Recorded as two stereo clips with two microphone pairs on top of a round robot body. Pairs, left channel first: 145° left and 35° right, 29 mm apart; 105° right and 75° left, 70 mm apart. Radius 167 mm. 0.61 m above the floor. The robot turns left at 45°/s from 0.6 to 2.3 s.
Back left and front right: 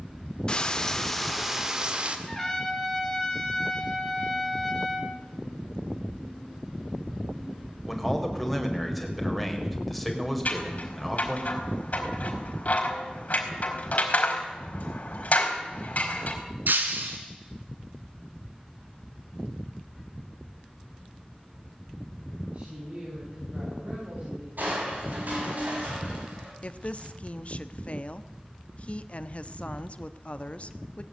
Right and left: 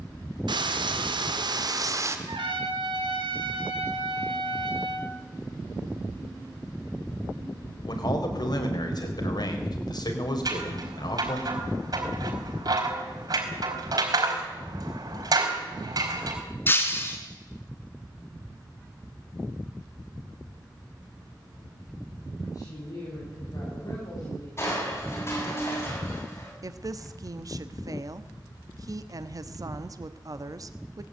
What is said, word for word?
When all the preliminaries had been arranged, the signal was given, and off went... If this scheme should fail, he and his sons with others would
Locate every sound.
0.5 s frying: 90° left, 1.7 m; by 2.2 s 20° left, 1.7 m
2.3 s a trumpet: 70° left, 2.5 m; by 5.1 s 65° left, 2.5 m
7.9 s a man speaking: 125° right, 4 m
10.4 s scissors: 110° left, 4.5 m
16.7 s breaking glass: 45° right, 2 m
22.5 s a woman speaking: 65° right, 7.5 m
24.6 s crushing: 55° right, 7.5 m
26.6 s a woman speaking: 110° left, 1.2 m